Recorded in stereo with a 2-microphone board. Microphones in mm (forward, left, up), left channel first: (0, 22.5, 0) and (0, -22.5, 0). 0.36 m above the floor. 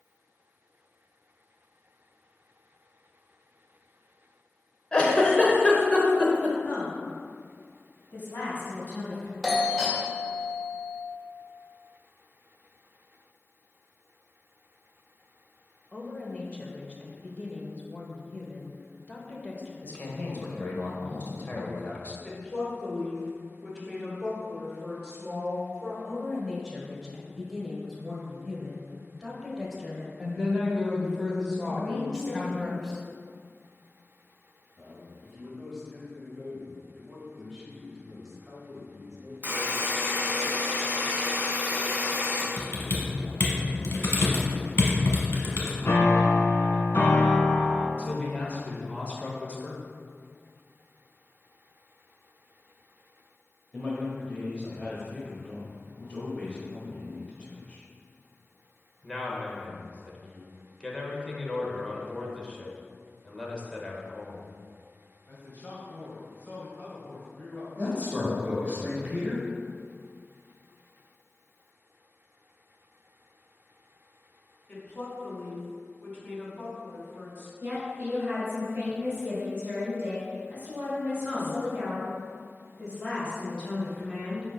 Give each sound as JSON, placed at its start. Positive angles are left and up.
{"t": 4.9, "sound": "a giggle", "side_deg": 25, "distance_m": 0.9}
{"t": 6.6, "sound": "a woman speaking", "side_deg": 45, "distance_m": 2.0}
{"t": 9.4, "sound": "a doorbell", "side_deg": -5, "distance_m": 1.2}
{"t": 15.9, "sound": "a woman speaking", "side_deg": 30, "distance_m": 0.9}
{"t": 19.8, "sound": "a man speaking", "side_deg": 35, "distance_m": 1.2}
{"t": 22.2, "sound": "a woman speaking", "side_deg": 15, "distance_m": 1.3}
{"t": 26.0, "sound": "a woman speaking", "side_deg": 10, "distance_m": 1.2}
{"t": 30.2, "sound": "a woman speaking", "side_deg": 5, "distance_m": 1.0}
{"t": 31.7, "sound": "a woman speaking", "side_deg": 20, "distance_m": 1.7}
{"t": 34.8, "sound": "a man speaking", "side_deg": 0, "distance_m": 1.8}
{"t": 39.4, "sound": "a buzzer", "side_deg": -45, "distance_m": 2.0}
{"t": 42.6, "sound": "typing on a keyboard", "side_deg": 70, "distance_m": 1.1}
{"t": 45.8, "sound": "a piano", "side_deg": 60, "distance_m": 0.9}
{"t": 48.0, "sound": "a man speaking", "side_deg": 25, "distance_m": 1.0}
{"t": 53.7, "sound": "a man speaking", "side_deg": 30, "distance_m": 1.2}
{"t": 59.0, "sound": "a man speaking", "side_deg": 20, "distance_m": 1.0}
{"t": 65.3, "sound": "a man speaking", "side_deg": 40, "distance_m": 1.9}
{"t": 67.8, "sound": "a man speaking", "side_deg": -30, "distance_m": 1.4}
{"t": 74.7, "sound": "a woman speaking", "side_deg": 40, "distance_m": 1.9}
{"t": 77.6, "sound": "a woman speaking", "side_deg": -40, "distance_m": 1.9}
{"t": 81.2, "sound": "a woman speaking", "side_deg": 20, "distance_m": 2.0}